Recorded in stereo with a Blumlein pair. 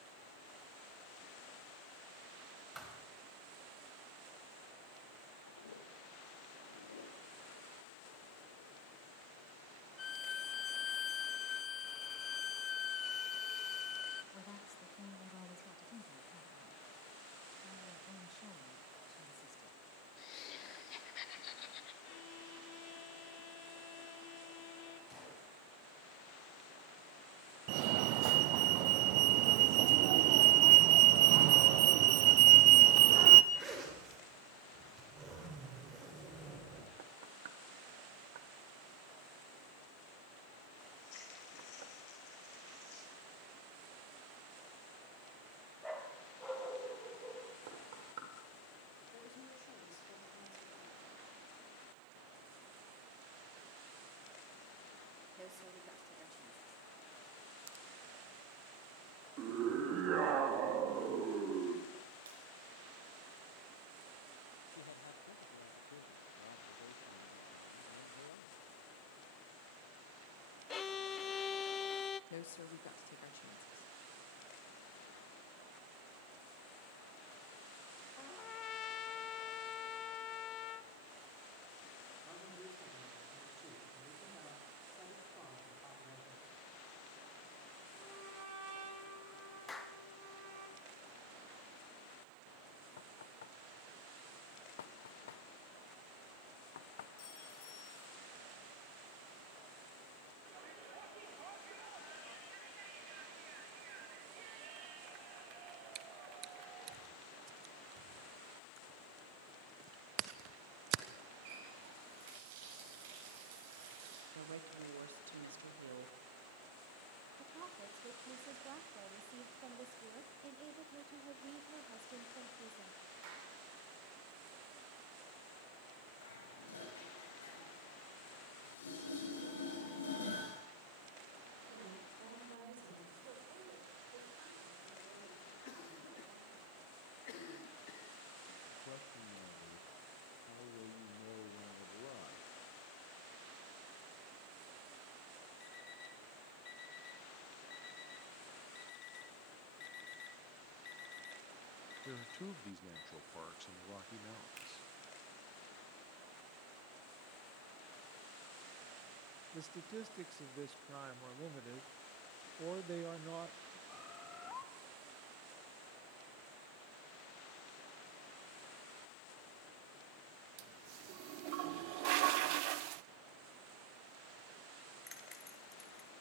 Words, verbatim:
Well, that's the thing they've always got to think of, haven't they? How their own showing, she insisted. So we got to take our chances. No, sir, we've got to take our chances. Away from the worst to Mister Hill. The profits which Missus Blackwell received from this work enabled her to have freed her husband from prison. Question now is, how will you know when I've arrived? There are two of these natural parks in the Rocky Mountains. The statistics of this crime are limited, or they are not.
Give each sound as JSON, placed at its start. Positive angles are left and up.
{"t": 2.8, "sound": "a thud", "azimuth_deg": 0, "distance_m": 4.5}
{"t": 5.5, "sound": "a toilet flushing", "azimuth_deg": 65, "distance_m": 2.0}
{"t": 10.0, "sound": "a violin", "azimuth_deg": 25, "distance_m": 0.5}
{"t": 14.3, "sound": "a woman speaking", "azimuth_deg": 25, "distance_m": 2.5}
{"t": 20.2, "sound": "laughter", "azimuth_deg": 40, "distance_m": 1.4}
{"t": 22.0, "sound": "a violin", "azimuth_deg": 40, "distance_m": 3.0}
{"t": 25.1, "sound": "a gunshot", "azimuth_deg": 25, "distance_m": 9.0}
{"t": 27.7, "sound": "a fire alarm", "azimuth_deg": -45, "distance_m": 1.1}
{"t": 33.5, "sound": "a zipper", "azimuth_deg": -20, "distance_m": 8.5}
{"t": 37.0, "sound": "knocking", "azimuth_deg": -55, "distance_m": 1.1}
{"t": 41.0, "sound": "scissors", "azimuth_deg": 45, "distance_m": 8.0}
{"t": 45.8, "sound": "a dog barking", "azimuth_deg": 0, "distance_m": 4.0}
{"t": 47.7, "sound": "knocking", "azimuth_deg": -50, "distance_m": 6.0}
{"t": 49.1, "sound": "a woman speaking", "azimuth_deg": 50, "distance_m": 5.0}
{"t": 55.4, "sound": "a woman speaking", "azimuth_deg": -10, "distance_m": 4.0}
{"t": 57.7, "sound": "a pop", "azimuth_deg": -60, "distance_m": 1.0}
{"t": 59.4, "sound": "a scream", "azimuth_deg": -35, "distance_m": 4.0}
{"t": 62.3, "sound": "breaking glass", "azimuth_deg": -65, "distance_m": 5.0}
{"t": 64.7, "sound": "a man speaking", "azimuth_deg": 70, "distance_m": 0.6}
{"t": 70.7, "sound": "a violin", "azimuth_deg": 20, "distance_m": 0.7}
{"t": 72.3, "sound": "a woman speaking", "azimuth_deg": 60, "distance_m": 1.5}
{"t": 78.2, "sound": "a trumpet", "azimuth_deg": 30, "distance_m": 1.3}
{"t": 82.2, "sound": "a man speaking", "azimuth_deg": -5, "distance_m": 6.5}
{"t": 87.9, "sound": "a trumpet", "azimuth_deg": -40, "distance_m": 6.5}
{"t": 89.7, "sound": "a clap", "azimuth_deg": 15, "distance_m": 1.5}
{"t": 93.0, "sound": "knocking", "azimuth_deg": 60, "distance_m": 1.1}
{"t": 97.2, "sound": "a clink", "azimuth_deg": 50, "distance_m": 5.5}
{"t": 100.5, "sound": "a shout", "azimuth_deg": -40, "distance_m": 6.0}
{"t": 106.0, "sound": "chewing", "azimuth_deg": -35, "distance_m": 1.0}
{"t": 111.4, "sound": "a running tap", "azimuth_deg": -50, "distance_m": 7.0}
{"t": 114.3, "sound": "a woman speaking", "azimuth_deg": -70, "distance_m": 1.4}
{"t": 117.4, "sound": "a woman speaking", "azimuth_deg": -35, "distance_m": 2.5}
{"t": 123.2, "sound": "a clap", "azimuth_deg": -45, "distance_m": 5.5}
{"t": 126.2, "sound": "dishes clattering", "azimuth_deg": 70, "distance_m": 6.0}
{"t": 131.7, "sound": "a woman speaking", "azimuth_deg": -65, "distance_m": 8.0}
{"t": 133.2, "sound": "a woman speaking", "azimuth_deg": -55, "distance_m": 7.5}
{"t": 135.6, "sound": "a cough", "azimuth_deg": 50, "distance_m": 3.0}
{"t": 138.7, "sound": "a man speaking", "azimuth_deg": 55, "distance_m": 1.4}
{"t": 145.6, "sound": "an alarm clock", "azimuth_deg": 35, "distance_m": 2.5}
{"t": 152.1, "sound": "a man speaking", "azimuth_deg": 10, "distance_m": 0.7}
{"t": 154.6, "sound": "a finger snap", "azimuth_deg": -10, "distance_m": 7.0}
{"t": 159.5, "sound": "a man speaking", "azimuth_deg": -25, "distance_m": 0.7}
{"t": 163.9, "sound": "a bird", "azimuth_deg": 25, "distance_m": 1.6}
{"t": 170.6, "sound": "a toilet flushing", "azimuth_deg": -45, "distance_m": 0.9}
{"t": 175.1, "sound": "a bell", "azimuth_deg": 10, "distance_m": 3.5}